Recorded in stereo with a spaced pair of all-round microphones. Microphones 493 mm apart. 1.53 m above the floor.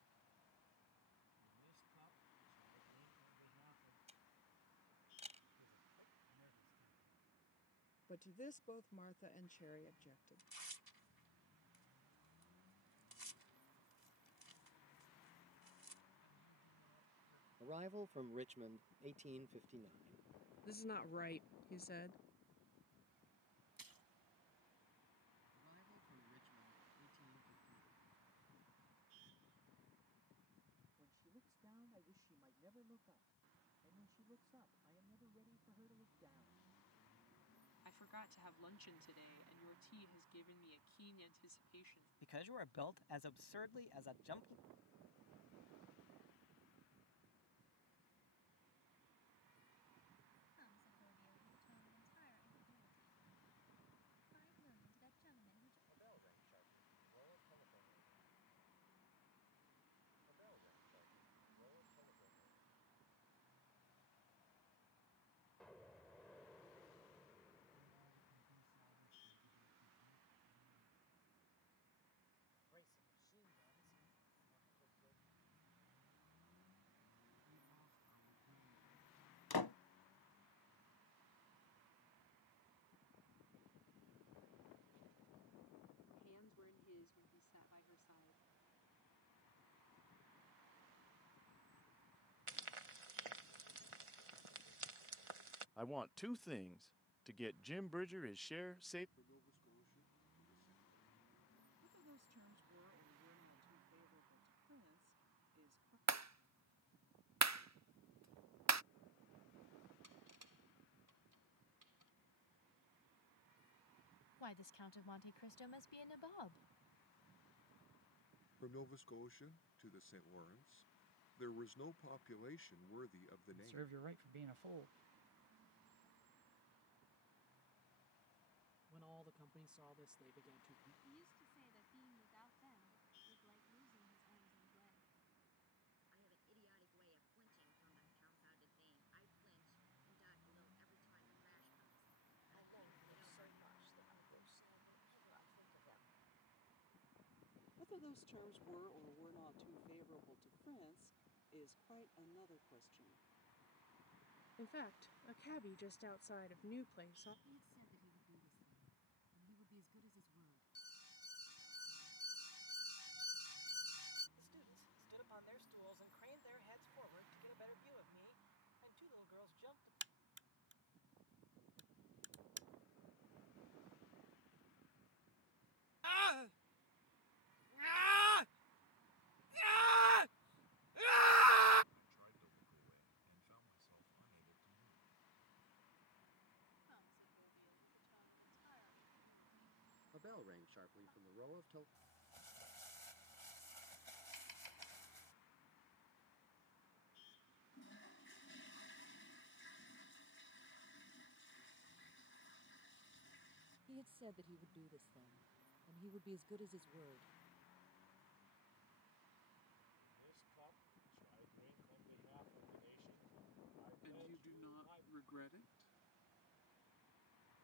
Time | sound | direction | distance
1.4 | a man speaking | 85° right | ?
4.1 | a camera shutter | 10° right (ahead or behind) | ?
5.6 | a man speaking | 65° right (ahead or behind) | ?
8.1 | a woman speaking | 15° left (ahead or behind) | ?
10.4 | tearing paper | 45° right (ahead or behind) | ?
16.2 | a woman speaking | 80° left | ?
17.6 | a man speaking | 15° right (ahead or behind) | ?
20.6 | a woman speaking | 20° left (ahead or behind) | ?
23.8 | a splash | 45° right (ahead or behind) | ?
25.6 | a man speaking | 25° right (ahead or behind) | ?
31.0 | a man speaking | 10° right (ahead or behind) | ?
37.9 | a woman speaking | 45° left (ahead or behind) | ?
42.2 | a man speaking | 55° left (ahead or behind) | ?
50.6 | a woman speaking | 20° left (ahead or behind) | ?
55.9 | a man speaking | 75° right (ahead or behind) | ?
60.3 | a man speaking | 80° left | ?
65.6 | an explosion | centre (ahead or behind) | ?
67.7 | a man speaking | 90° right | ?
72.6 | a man speaking | 10° left (ahead or behind) | ?
77.4 | a man speaking | 40° right (ahead or behind) | ?
79.5 | a door slam | 50° left (ahead or behind) | ?
86.1 | a woman speaking | 35° left (ahead or behind) | ?
92.5 | frying | 80° right | ?
95.8 | a man speaking | centre (ahead or behind) | ?
99.2 | a man speaking | 25° left (ahead or behind) | ?
101.8 | a woman speaking | 30° right (ahead or behind) | ?
106.1 | a clap | 35° right (ahead or behind) | ?
110.0 | crushing | 40° right (ahead or behind) | ?
114.4 | a woman speaking | 60° left (ahead or behind) | ?
118.6 | a man speaking | 25° left (ahead or behind) | ?
123.5 | a man speaking | 80° right | ?
128.9 | a man speaking | centre (ahead or behind) | ?
131.0 | a woman speaking | centre (ahead or behind) | ?
136.1 | a woman speaking | 25° right (ahead or behind) | ?
142.5 | a man speaking | 70° right (ahead or behind) | ?
147.8 | a woman speaking | 10° left (ahead or behind) | ?
154.6 | a woman speaking | 20° left (ahead or behind) | ?
157.4 | a woman speaking | 35° right (ahead or behind) | ?
160.8 | an alarm | 55° left (ahead or behind) | ?
164.4 | a man speaking | 65° right (ahead or behind) | ?
170.0 | a crack | 25° right (ahead or behind) | ?
176.0 | a scream | 30° right (ahead or behind) | ?
181.9 | a man speaking | 40° right (ahead or behind) | ?
186.9 | a woman speaking | 65° left (ahead or behind) | ?
190.1 | a man speaking | 25° right (ahead or behind) | ?
191.9 | crumpling | 65° right (ahead or behind) | ?
194.3 | tapping | 50° right (ahead or behind) | ?
197.7 | a toilet flushing | 25° left (ahead or behind) | ?
203.9 | a woman speaking | 10° right (ahead or behind) | ?
210.0 | a man speaking | 85° left | ?
214.0 | a woman speaking | 40° left (ahead or behind) | ?